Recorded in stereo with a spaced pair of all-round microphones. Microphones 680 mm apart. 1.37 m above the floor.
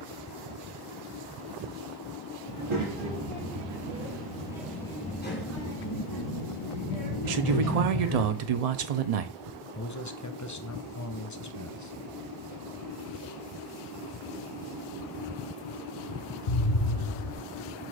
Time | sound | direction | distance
2.5 | a child speaking | 50° right (ahead or behind) | 1.5 m
7.3 | a man speaking | 65° right (ahead or behind) | 0.6 m
9.8 | a man speaking | 30° left (ahead or behind) | 0.6 m
16.5 | an explosion | 70° left (ahead or behind) | 0.7 m